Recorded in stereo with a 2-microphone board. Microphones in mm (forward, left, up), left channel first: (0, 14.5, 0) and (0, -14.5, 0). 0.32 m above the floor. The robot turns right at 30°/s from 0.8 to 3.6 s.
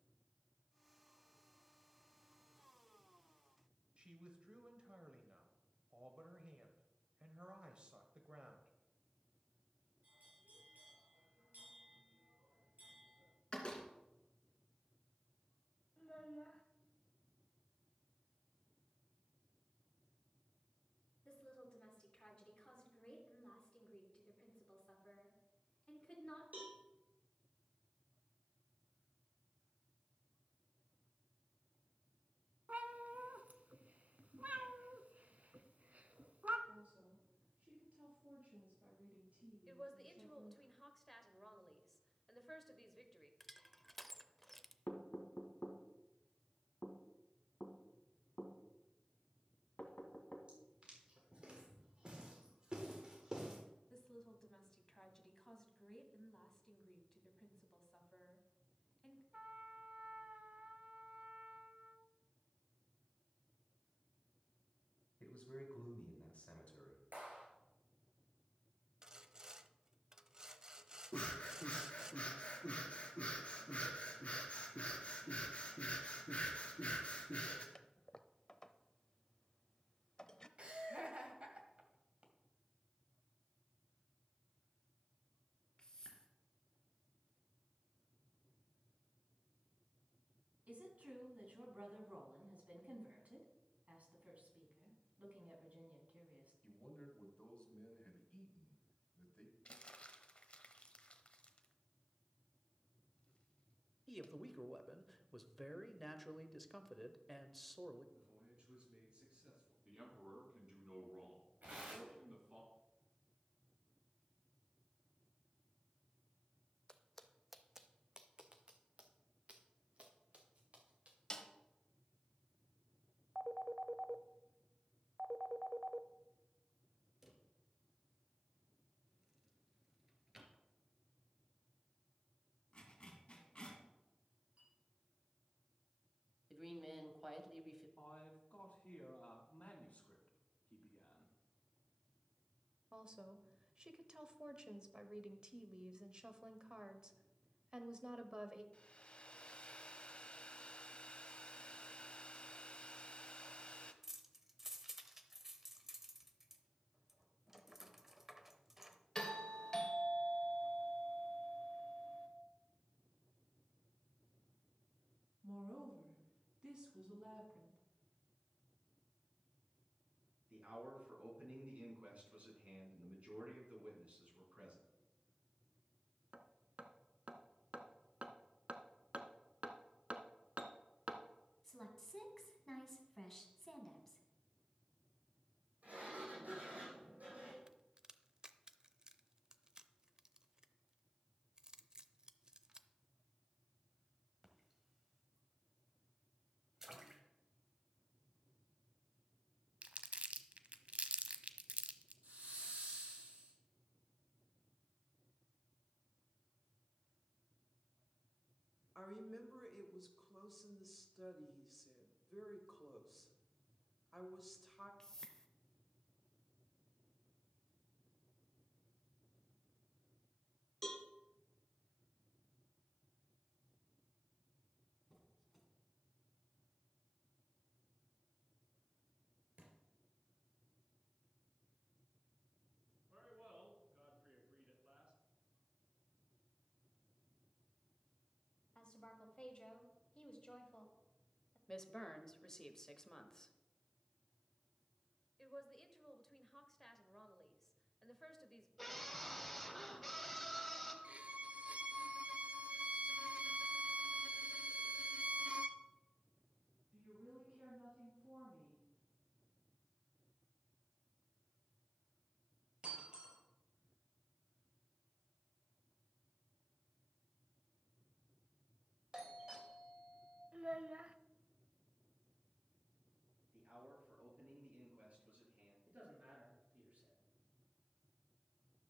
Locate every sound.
4.0 s a man speaking: 40° right (ahead or behind), 1.2 m
10.0 s a bell: 80° right, 5 m
13.5 s a door slam: 40° left (ahead or behind), 2.5 m
16.0 s a child speaking: 30° left (ahead or behind), 0.7 m
21.2 s a woman speaking: 30° left (ahead or behind), 3 m
26.5 s a cowbell: 70° right (ahead or behind), 3 m
32.7 s a cat meowing: 80° right, 0.9 m
36.7 s a woman speaking: 70° right (ahead or behind), 5 m
39.7 s a woman speaking: 5° left (ahead or behind), 1.1 m
43.4 s crushing: 5° left (ahead or behind), 0.5 m
44.9 s knocking: 65° left (ahead or behind), 1.5 m
50.5 s footsteps: 45° right (ahead or behind), 5 m; by 53.6 s 25° right (ahead or behind), 3.5 m
53.9 s a woman speaking: 15° left (ahead or behind), 1.8 m
59.3 s a trumpet: 50° right (ahead or behind), 0.8 m
65.2 s a man speaking: 55° left (ahead or behind), 2.5 m
67.1 s a clap: 80° right, 4 m
69.0 s sawing: 25° right (ahead or behind), 0.5 m
71.1 s breathing: 55° left (ahead or behind), 2.5 m
77.8 s a toilet flushing: 30° left (ahead or behind), 0.5 m
80.6 s laughter: 50° right (ahead or behind), 2 m
85.8 s a whoosh: 30° left (ahead or behind), 2.0 m
90.7 s a woman speaking: 65° right (ahead or behind), 3.5 m
96.6 s a man speaking: 55° left (ahead or behind), 2 m
99.7 s crumpling: 45° left (ahead or behind), 0.9 m
104.1 s a man speaking: 5° left (ahead or behind), 0.8 m
108.2 s a man speaking: 40° right (ahead or behind), 5.5 m
109.8 s a man speaking: 35° right (ahead or behind), 4 m
111.6 s tearing paper: 85° right, 5.5 m
116.9 s footsteps: 30° left (ahead or behind), 0.8 m; by 121.2 s 60° right (ahead or behind), 3.5 m
121.3 s a snare drum: 30° left (ahead or behind), 1.2 m
123.3 s a phone ringing: 10° right (ahead or behind), 0.5 m
127.2 s a drawer: 15° right (ahead or behind), 1.9 m
132.7 s a zipper: 40° left (ahead or behind), 2.5 m
134.6 s a clink: 55° right (ahead or behind), 6.5 m
136.5 s a woman speaking: 5° right (ahead or behind), 1.5 m
138.0 s a man speaking: 60° left (ahead or behind), 1.9 m
142.9 s a woman speaking: 35° right (ahead or behind), 1.0 m
148.7 s a hair dryer: 45° left (ahead or behind), 0.7 m
154.0 s keys jangling: 15° right (ahead or behind), 0.9 m
159.2 s a doorbell: 25° left (ahead or behind), 2 m
165.4 s a woman speaking: 35° right (ahead or behind), 3.5 m
170.5 s a man speaking: 55° right (ahead or behind), 4 m
176.3 s hammering: 55° right (ahead or behind), 0.9 m
181.6 s a woman speaking: 10° left (ahead or behind), 2.5 m
185.8 s a sliding door: 80° right, 6.5 m
187.7 s a crack: 30° right (ahead or behind), 0.5 m
194.4 s a splash: 15° right (ahead or behind), 1.3 m
199.8 s crumpling: 55° right (ahead or behind), 0.6 m
202.2 s a hiss: 75° right (ahead or behind), 4.5 m
208.9 s a woman speaking: centre (ahead or behind), 1.6 m
215.0 s a whoosh: 20° left (ahead or behind), 0.7 m
220.8 s a cowbell: 10° left (ahead or behind), 1.4 m
225.1 s a squeak: centre (ahead or behind), 2 m
229.6 s a thud: 80° right, 3 m
233.1 s a man speaking: 40° right (ahead or behind), 3.5 m
238.8 s a woman speaking: 40° left (ahead or behind), 2 m
241.7 s a woman speaking: 20° left (ahead or behind), 1.0 m
245.4 s a woman speaking: 10° left (ahead or behind), 1.0 m
248.8 s a scream: 5° left (ahead or behind), 1.9 m
251.0 s a violin: 55° right (ahead or behind), 0.7 m
256.9 s a woman speaking: 60° right (ahead or behind), 3.5 m
262.8 s breaking glass: 40° right (ahead or behind), 5 m
269.1 s a doorbell: 20° right (ahead or behind), 2 m
270.5 s a child speaking: 45° right (ahead or behind), 0.6 m
273.5 s a man speaking: 65° right (ahead or behind), 5.5 m
275.9 s a man speaking: 70° right (ahead or behind), 6 m